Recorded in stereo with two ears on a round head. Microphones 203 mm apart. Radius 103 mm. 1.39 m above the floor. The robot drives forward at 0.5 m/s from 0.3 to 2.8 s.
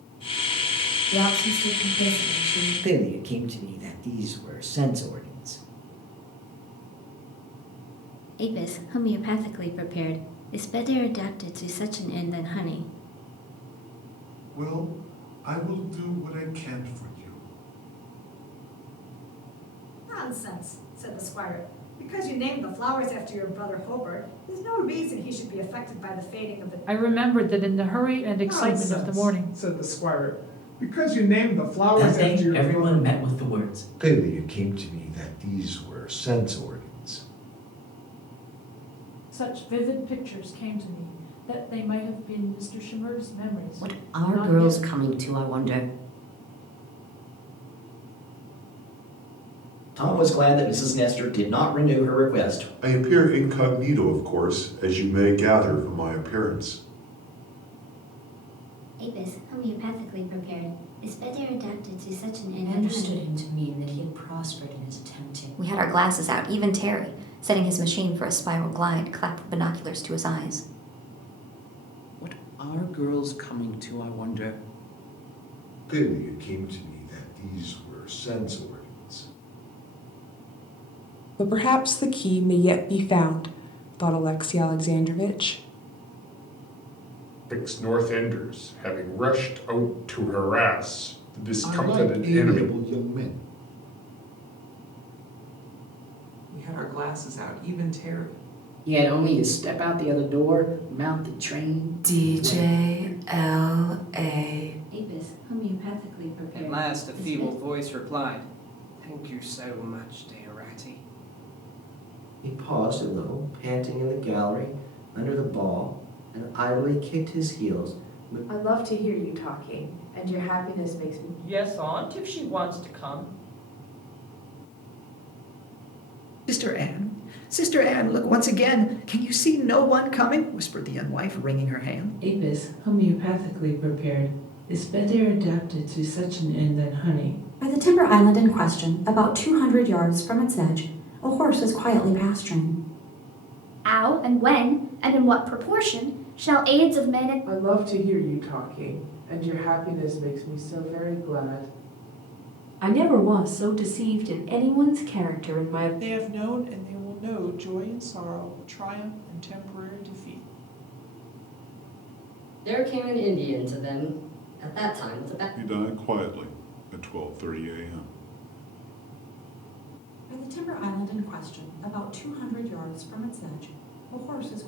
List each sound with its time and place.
1.1 s a woman speaking: 75° left (ahead or behind), 1.9 m; by 2.7 s 80° left, 1.8 m
2.8 s a man speaking: 30° right (ahead or behind), 1.2 m
8.4 s a woman speaking: 50° left (ahead or behind), 0.8 m
14.5 s a man speaking: 75° right (ahead or behind), 4 m
20.1 s a woman speaking: 65° left (ahead or behind), 3 m
26.9 s a woman speaking: 5° right (ahead or behind), 1.0 m
28.5 s a woman speaking: 45° left (ahead or behind), 1.0 m
32.0 s a man speaking: 65° left (ahead or behind), 3 m
34.0 s a man speaking: 5° right (ahead or behind), 2 m
39.3 s a woman speaking: 80° left, 1.1 m
43.8 s a woman speaking: 80° right, 1.1 m
50.0 s a man speaking: 85° left, 2.5 m
52.8 s a man speaking: 65° right (ahead or behind), 2.5 m
59.0 s a woman speaking: 85° right, 2.5 m
62.6 s a woman speaking: 75° right (ahead or behind), 3 m
65.6 s a woman speaking: 20° right (ahead or behind), 1.0 m
72.2 s a woman speaking: 45° left (ahead or behind), 0.8 m
75.9 s a man speaking: 55° left (ahead or behind), 3 m
81.4 s a woman speaking: 20° left (ahead or behind), 0.8 m
87.5 s a man speaking: 5° left (ahead or behind), 2 m
91.6 s a man speaking: 80° right, 1.4 m
96.5 s a woman speaking: 85° right, 3.5 m
98.9 s a man speaking: 25° right (ahead or behind), 1.4 m
102.0 s a woman speaking: 15° right (ahead or behind), 1.2 m
104.9 s a woman speaking: 85° right, 4 m
106.5 s a man speaking: 15° right (ahead or behind), 1.1 m
112.4 s a man speaking: 85° right, 3.5 m
118.5 s a woman speaking: 80° left, 2 m
121.4 s a woman speaking: 10° right (ahead or behind), 1.5 m
126.5 s a man speaking: 40° left (ahead or behind), 0.7 m
132.2 s a woman speaking: 70° right (ahead or behind), 4 m
137.6 s a woman speaking: 10° left (ahead or behind), 2 m
143.8 s a woman speaking: 60° right (ahead or behind), 1.1 m
147.5 s a woman speaking: 70° right (ahead or behind), 3.5 m
152.8 s a woman speaking: 75° right (ahead or behind), 1.8 m
156.0 s a woman speaking: 30° right (ahead or behind), 1.4 m
162.7 s a man speaking: 80° right, 4 m
165.6 s a man speaking: 30° right (ahead or behind), 0.7 m
170.3 s a woman speaking: 70° left (ahead or behind), 3 m